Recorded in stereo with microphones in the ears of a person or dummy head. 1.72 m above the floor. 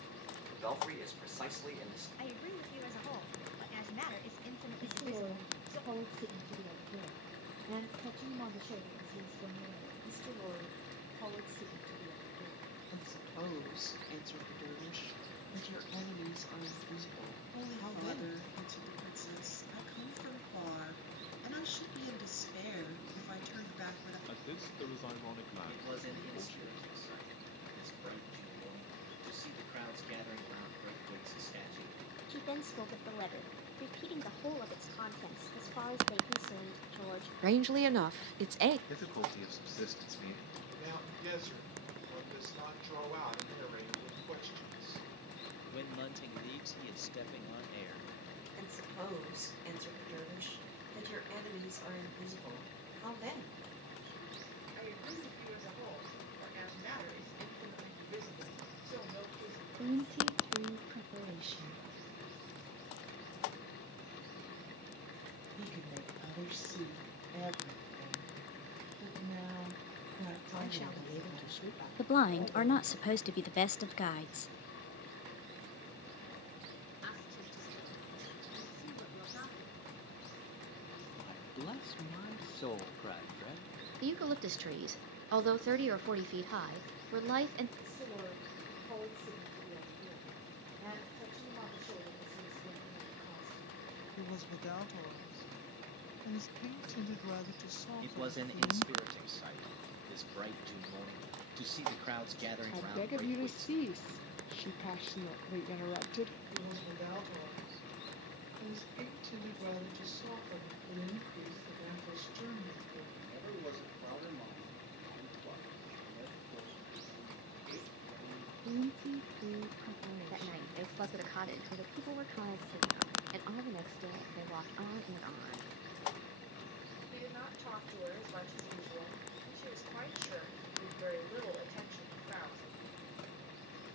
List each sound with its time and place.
0.5 s a man speaking: centre (ahead or behind), 6 m
2.2 s a woman speaking: 40° left (ahead or behind), 1.3 m
4.8 s a woman speaking: 30° right (ahead or behind), 1.9 m
10.0 s a woman speaking: 10° right (ahead or behind), 2.5 m
12.9 s a woman speaking: 30° left (ahead or behind), 3 m
17.5 s a woman speaking: 80° left, 4.5 m
24.3 s a man speaking: 30° left (ahead or behind), 0.5 m
25.7 s a man speaking: 40° right (ahead or behind), 4 m
32.3 s a woman speaking: 25° left (ahead or behind), 1.1 m
37.4 s a woman speaking: 70° right (ahead or behind), 0.5 m
38.9 s a man speaking: 70° left (ahead or behind), 1.6 m
40.5 s a man speaking: 25° right (ahead or behind), 6 m
45.7 s a man speaking: 65° left (ahead or behind), 0.8 m
48.6 s a woman speaking: 10° right (ahead or behind), 6 m
54.8 s a woman speaking: 45° right (ahead or behind), 7.5 m
59.8 s a woman speaking: 35° right (ahead or behind), 1.4 m
65.6 s a woman speaking: 10° right (ahead or behind), 8.5 m
70.5 s a man speaking: 55° left (ahead or behind), 2 m
72.0 s a woman speaking: 45° left (ahead or behind), 0.6 m
77.0 s a woman speaking: 65° left (ahead or behind), 3 m
81.2 s a man speaking: 30° left (ahead or behind), 0.9 m
84.0 s a woman speaking: 85° right, 0.8 m
87.8 s a woman speaking: 10° right (ahead or behind), 5.5 m
94.2 s a woman speaking: 90° left, 0.6 m
98.0 s a man speaking: 25° right (ahead or behind), 1.1 m
102.7 s a woman speaking: 35° left (ahead or behind), 0.6 m
106.5 s a woman speaking: 40° right (ahead or behind), 5.5 m
113.1 s a man speaking: 50° right (ahead or behind), 5 m
118.7 s a woman speaking: 60° right (ahead or behind), 0.6 m
120.3 s a woman speaking: 50° right (ahead or behind), 0.7 m
127.1 s a woman speaking: 15° right (ahead or behind), 6 m